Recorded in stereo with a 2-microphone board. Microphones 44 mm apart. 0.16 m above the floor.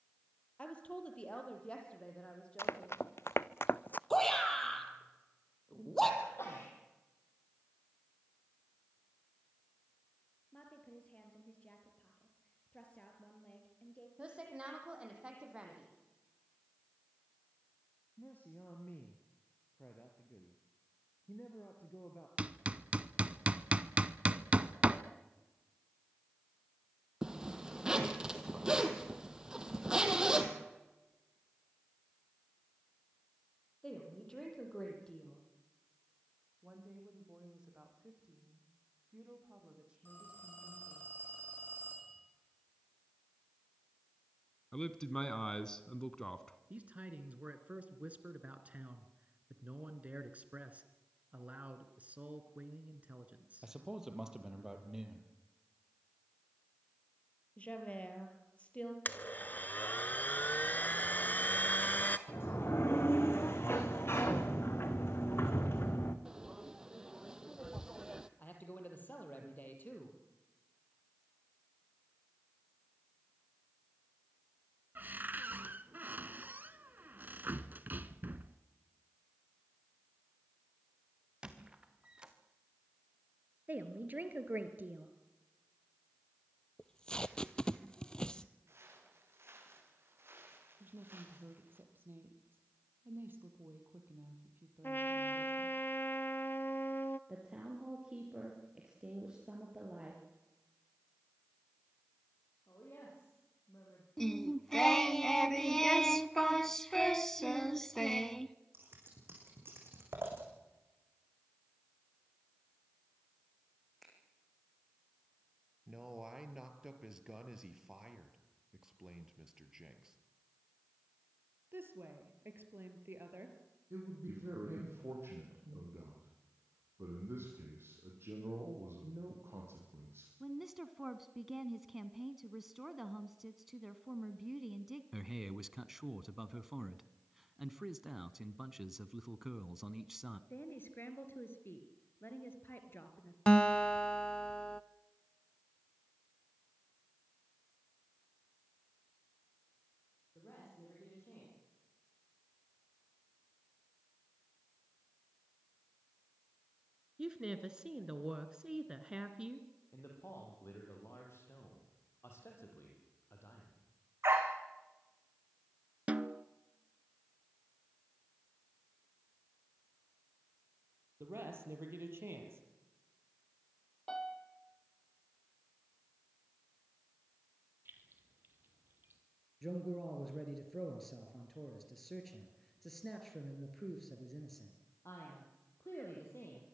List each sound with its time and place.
0.6 s a woman speaking: 30° left (ahead or behind), 4 m; by 3.0 s 25° left (ahead or behind), 7.5 m
2.6 s running footsteps: 75° left (ahead or behind), 1.3 m; by 4.0 s 40° left (ahead or behind), 0.5 m
4.1 s a shout: 10° left (ahead or behind), 5.5 m
6.2 s a sneeze: 75° left (ahead or behind), 6 m
10.5 s a woman speaking: 30° left (ahead or behind), 4 m
14.2 s a woman speaking: 25° right (ahead or behind), 6.5 m
18.2 s a man speaking: 45° left (ahead or behind), 2.5 m
22.4 s hammering: 30° right (ahead or behind), 0.8 m
27.2 s a zipper: 15° right (ahead or behind), 2.5 m
33.8 s a woman speaking: 15° left (ahead or behind), 7 m
36.6 s a woman speaking: 20° right (ahead or behind), 6.5 m
40.0 s a phone ringing: 40° left (ahead or behind), 7 m
44.7 s a man speaking: 15° left (ahead or behind), 1.2 m
46.7 s a man speaking: 35° right (ahead or behind), 2.5 m
53.6 s a man speaking: 15° right (ahead or behind), 4 m
57.6 s a woman speaking: 30° left (ahead or behind), 4.5 m
59.0 s a blender: 45° left (ahead or behind), 1.1 m
62.3 s a sliding door: 70° left (ahead or behind), 2.5 m
66.2 s frying: 15° right (ahead or behind), 1.2 m
68.4 s a man speaking: 45° left (ahead or behind), 5 m
75.0 s a cupboard door: 50° right (ahead or behind), 1.1 m
81.4 s a squeak: 20° right (ahead or behind), 2.5 m
83.7 s a woman speaking: 45° right (ahead or behind), 3 m
86.8 s tape being pulled: 20° left (ahead or behind), 1.0 m
88.7 s footsteps: 80° right, 9.5 m; by 91.8 s 50° right (ahead or behind), 7.5 m
90.8 s a woman speaking: 55° right (ahead or behind), 4 m
94.8 s a trumpet: 55° left (ahead or behind), 0.7 m
97.3 s a woman speaking: 20° right (ahead or behind), 4.5 m
102.7 s a woman speaking: 80° left, 9.5 m
104.2 s singing: 10° left (ahead or behind), 0.8 m
108.7 s scissors: 65° right (ahead or behind), 7 m
114.0 s a finger snap: centre (ahead or behind), 7 m
115.9 s a man speaking: 10° right (ahead or behind), 3 m
121.7 s a woman speaking: 60° right (ahead or behind), 4 m
123.9 s a man speaking: 70° right (ahead or behind), 5.5 m
130.4 s a woman speaking: 5° right (ahead or behind), 1.1 m
135.1 s a man speaking: 10° right (ahead or behind), 1.1 m
140.5 s a woman speaking: 60° left (ahead or behind), 3 m
143.5 s a guitar: 25° left (ahead or behind), 0.7 m
150.3 s a man speaking: 75° left (ahead or behind), 9.5 m
157.2 s a woman speaking: 20° right (ahead or behind), 1.9 m
159.9 s a man speaking: 75° left (ahead or behind), 7.5 m
164.2 s a dog barking: 70° right (ahead or behind), 4 m
166.1 s a snare drum: 30° right (ahead or behind), 0.7 m
171.2 s a man speaking: 65° right (ahead or behind), 5 m
174.1 s a piano: 20° left (ahead or behind), 2.5 m
177.8 s keys jangling: 60° right (ahead or behind), 3 m
179.6 s a man speaking: 5° left (ahead or behind), 3.5 m
185.1 s a man speaking: 75° left (ahead or behind), 6 m